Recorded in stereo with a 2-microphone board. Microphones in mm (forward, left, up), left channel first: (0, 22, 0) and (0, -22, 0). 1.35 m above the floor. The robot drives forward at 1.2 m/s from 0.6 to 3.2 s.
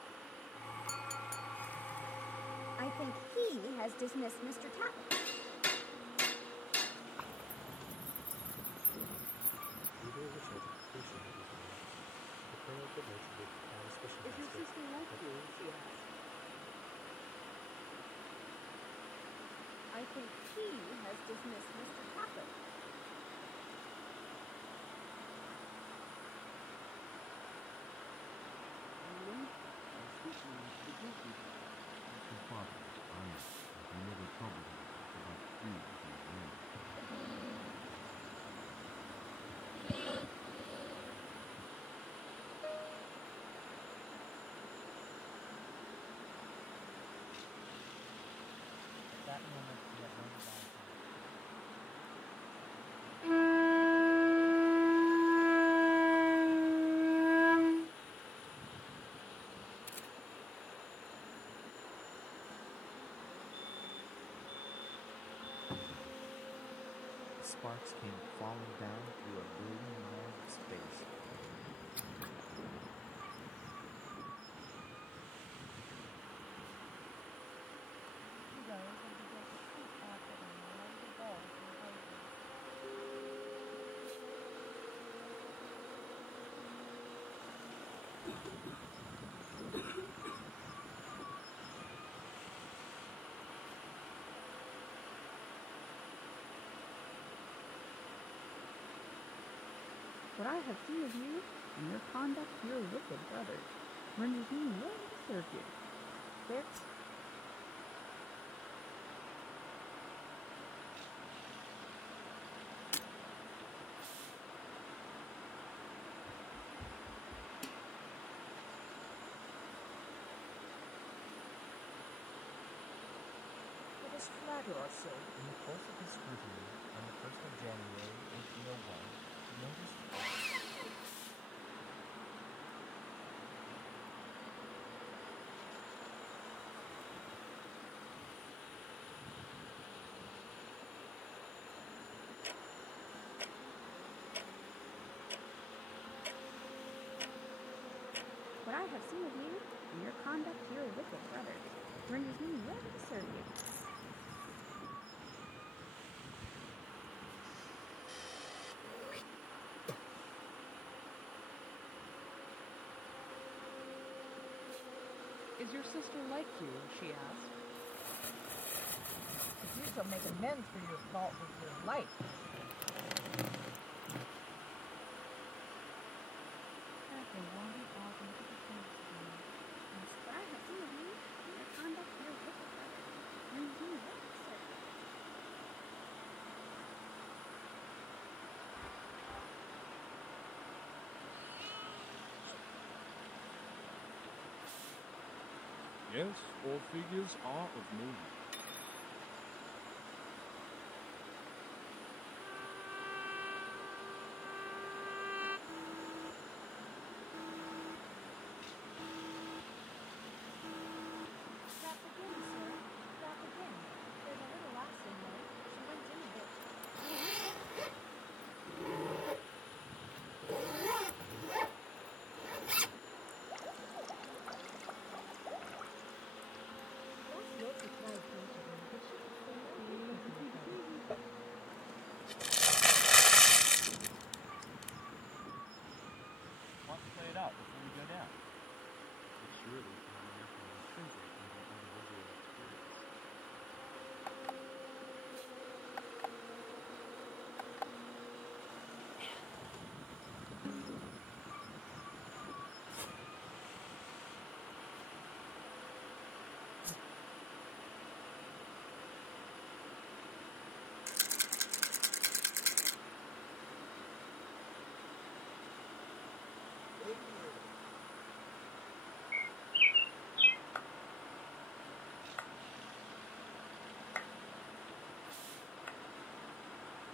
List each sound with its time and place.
0.9 s a clink: 10° left (ahead or behind)
2.8 s a woman speaking: 80° left; by 5.0 s 65° left (ahead or behind)
5.1 s hammering: 40° left (ahead or behind)
7.2 s a zipper: 35° right (ahead or behind)
10.0 s a man speaking: 70° right (ahead or behind)
14.2 s a woman speaking: 85° right
19.9 s a woman speaking: 45° left (ahead or behind)
29.0 s a woman speaking: 85° right
32.3 s a man speaking: 20° left (ahead or behind)
36.8 s breathing: 20° left (ahead or behind)
42.6 s a piano: 40° left (ahead or behind)
49.1 s a man speaking: 65° right (ahead or behind)
53.2 s a flute: 30° right (ahead or behind)
59.9 s a camera shutter: 50° left (ahead or behind)
63.5 s a fire alarm: 45° right (ahead or behind)
65.7 s a cupboard door: 30° left (ahead or behind)
67.4 s a man speaking: 70° left (ahead or behind)
72.0 s scissors: 40° right (ahead or behind)
78.5 s a woman speaking: 40° right (ahead or behind)
82.8 s an alarm: 35° left (ahead or behind)
88.2 s a cough: 50° left (ahead or behind)
100.4 s a woman speaking: 60° left (ahead or behind)
106.7 s a whoosh: 10° right (ahead or behind)
112.9 s breaking glass: 65° left (ahead or behind)
116.3 s running footsteps: 70° right (ahead or behind)
117.6 s dishes clattering: 5° left (ahead or behind)
124.0 s a woman speaking: 60° left (ahead or behind)
125.4 s a man speaking: 75° right (ahead or behind)
130.1 s sawing: 5° right (ahead or behind)
142.4 s ticking: 50° right (ahead or behind)
148.7 s a woman speaking: 70° right (ahead or behind)
153.6 s a dropped coin: 55° right (ahead or behind)
156.4 s a squeak: 5° right (ahead or behind)
158.8 s throat clearing: 20° left (ahead or behind)
165.6 s a woman speaking: 35° right (ahead or behind)
167.8 s tearing paper: 45° left (ahead or behind)
169.6 s a woman speaking: 5° left (ahead or behind)
172.2 s dripping: 25° right (ahead or behind)
177.1 s a woman speaking: 45° right (ahead or behind)
180.3 s a woman speaking: 80° right
188.8 s a chime: 5° left (ahead or behind)
191.3 s a baby crying: 50° right (ahead or behind)
196.1 s a man speaking: 35° right (ahead or behind)
198.5 s cutlery clinking: 40° right (ahead or behind)
202.4 s a trumpet: 40° right (ahead or behind)
205.7 s an alarm: 85° right
211.8 s a woman speaking: 50° right (ahead or behind)
216.6 s a zipper: 30° right (ahead or behind)
223.3 s dripping: 10° left (ahead or behind)
227.3 s a woman speaking: 25° left (ahead or behind)
229.8 s a woman speaking: 70° right (ahead or behind)
231.1 s crumpling: 15° left (ahead or behind)
236.9 s a man speaking: 70° right (ahead or behind)
239.4 s a man speaking: 35° left (ahead or behind)
244.3 s an alarm clock: 55° left (ahead or behind)
249.2 s whispering: 20° left (ahead or behind)
250.7 s a snare drum: 50° right (ahead or behind)
252.9 s a whoosh: 50° right (ahead or behind)
256.8 s a whoosh: 45° right (ahead or behind)
261.1 s a rattle: 75° right (ahead or behind)
267.0 s a blender: 25° right (ahead or behind)
269.3 s a bird: 45° left (ahead or behind)
270.8 s a clap: 45° left (ahead or behind)